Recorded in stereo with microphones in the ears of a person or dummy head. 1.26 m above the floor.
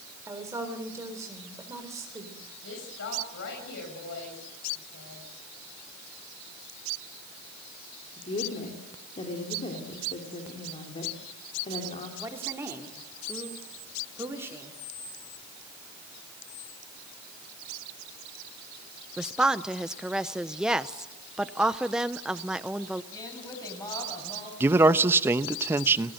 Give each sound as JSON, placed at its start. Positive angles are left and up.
{"t": 0.3, "sound": "a woman speaking", "side_deg": -20, "distance_m": 4.0}
{"t": 2.6, "sound": "a woman speaking", "side_deg": 70, "distance_m": 6.0}
{"t": 8.2, "sound": "a woman speaking", "side_deg": 30, "distance_m": 3.5}
{"t": 12.2, "sound": "a woman speaking", "side_deg": -10, "distance_m": 3.5}
{"t": 19.2, "sound": "a woman speaking", "side_deg": 0, "distance_m": 0.7}
{"t": 23.1, "sound": "a woman speaking", "side_deg": 25, "distance_m": 7.5}
{"t": 24.6, "sound": "a man speaking", "side_deg": -10, "distance_m": 0.9}